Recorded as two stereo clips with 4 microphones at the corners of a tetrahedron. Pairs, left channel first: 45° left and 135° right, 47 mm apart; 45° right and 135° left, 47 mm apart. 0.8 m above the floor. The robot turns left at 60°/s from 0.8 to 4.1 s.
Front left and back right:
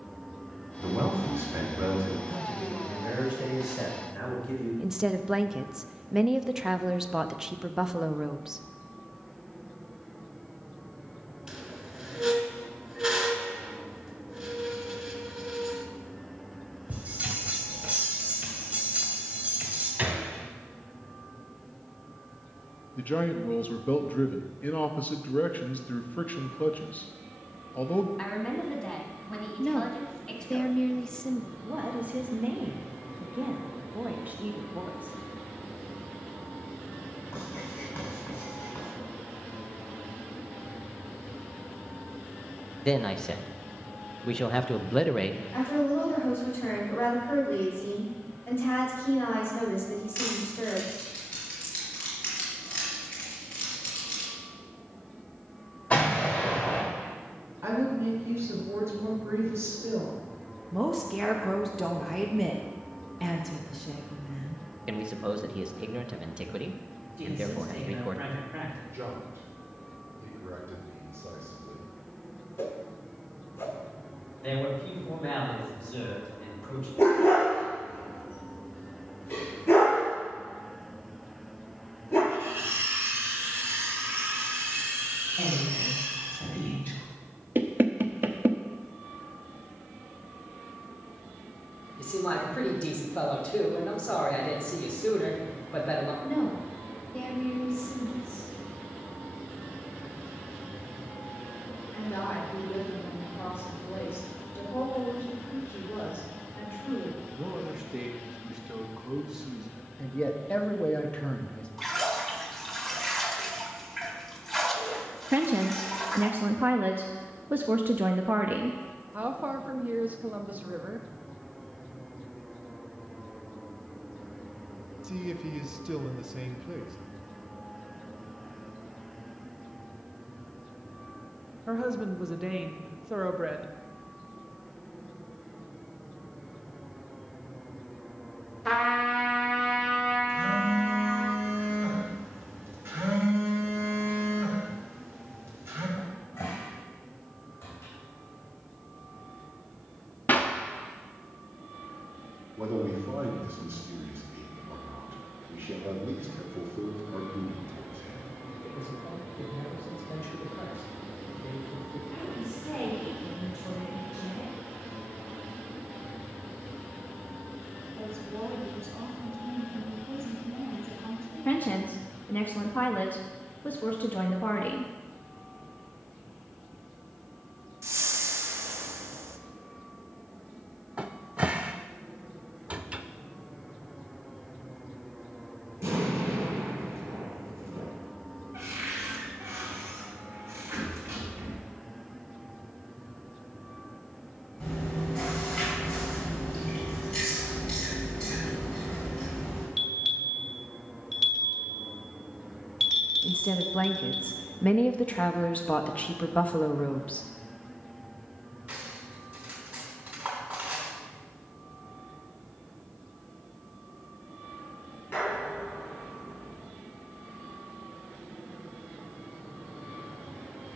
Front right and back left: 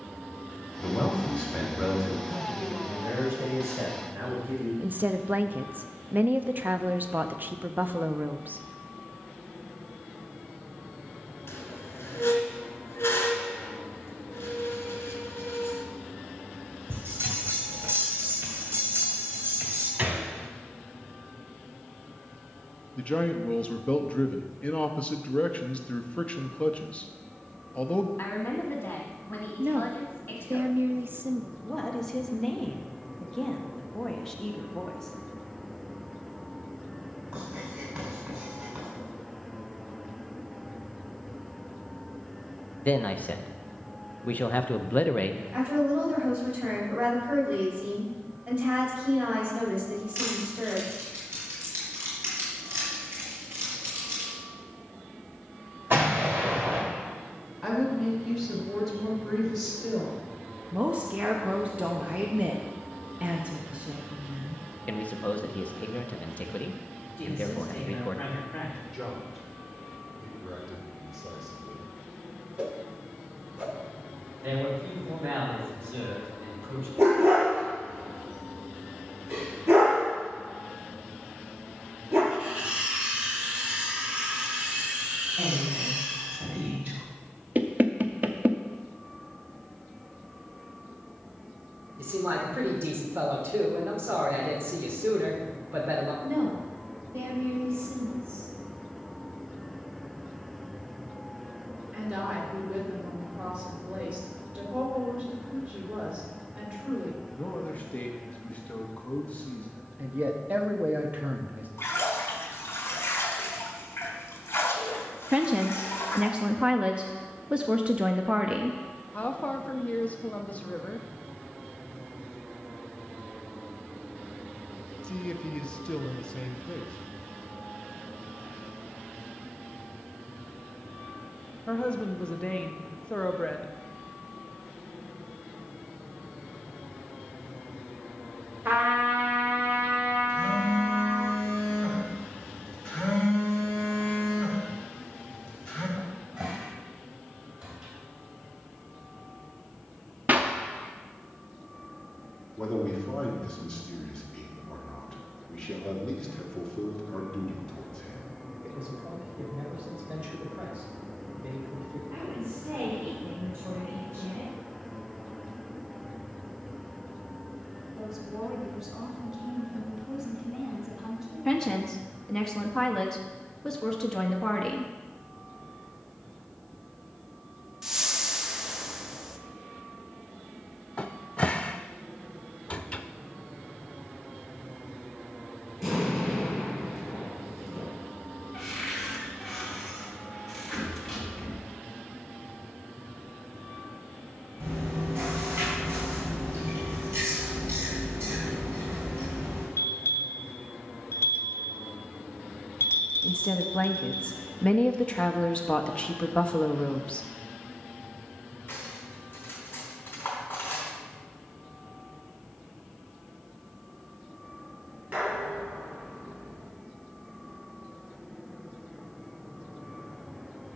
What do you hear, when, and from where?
0.8 s a man speaking: 75° right, 3 m; by 2.2 s 155° right, 3 m
2.3 s a man speaking: 140° right, 3 m; by 4.7 s 110° left, 3 m
4.8 s a woman speaking: 150° left, 0.5 m
11.5 s a squeak: 65° right, 2 m
16.9 s a bell: 165° left, 2.5 m
20.0 s a gunshot: straight behind, 1.3 m
23.0 s a man speaking: 5° left, 0.8 m
28.2 s a woman speaking: 30° right, 1.6 m
29.6 s a woman speaking: 120° left, 0.7 m
31.6 s a woman speaking: 115° right, 1.2 m
37.3 s writing: 85° left, 4.5 m
42.9 s a man speaking: 20° right, 0.6 m
45.5 s a woman speaking: 85° left, 3.5 m
50.1 s crushing: 105° left, 4.5 m
55.9 s an explosion: 100° left, 2.5 m
57.6 s a woman speaking: 125° right, 2.5 m
60.7 s a woman speaking: 135° left, 0.9 m
64.9 s a man speaking: 75° right, 0.7 m
67.2 s a man speaking: 105° right, 2.5 m
68.9 s a man speaking: 135° right, 3.5 m
72.6 s a whoosh: 75° left, 1.4 m
74.4 s a man speaking: 105° left, 4.5 m
77.0 s a dog barking: 95° left, 5 m
82.3 s cutlery clinking: 155° right, 3 m
85.4 s a woman speaking: 95° left, 5 m
87.5 s knocking: 175° right, 0.7 m
92.0 s a man speaking: 110° left, 2.5 m
96.2 s a woman speaking: 110° left, 3.5 m
101.9 s a woman speaking: 80° left, 3.5 m
107.3 s a man speaking: 70° right, 1.2 m
110.0 s a man speaking: 105° left, 1.2 m
111.8 s a splash: 40° right, 1.3 m
115.3 s a woman speaking: 165° right, 0.6 m
119.1 s a woman speaking: 90° right, 0.6 m
125.0 s a man speaking: 75° right, 0.7 m
131.7 s a woman speaking: 70° right, 0.7 m
138.7 s a trumpet: 125° left, 1.5 m
140.3 s a phone buzzing: 110° right, 2.5 m
146.0 s a cupboard door: 70° left, 3 m
150.3 s a clap: 90° left, 1.1 m
152.6 s a man speaking: 115° right, 2 m
158.6 s a man speaking: 85° left, 3 m
162.1 s a woman speaking: 115° left, 3.5 m
167.9 s a woman speaking: 140° right, 3.5 m
171.4 s a woman speaking: 35° left, 1.1 m
177.8 s a whoosh: 145° right, 0.6 m
181.0 s a cupboard door: 90° right, 0.5 m
185.8 s an explosion: 135° right, 4 m
188.5 s a cupboard door: 125° right, 3.5 m
194.6 s chewing: 115° left, 4.5 m
199.8 s a bell: 50° right, 1.5 m
203.2 s a woman speaking: 5° left, 0.9 m
208.7 s cutlery clinking: 85° right, 3 m
215.1 s dishes clattering: 85° left, 5 m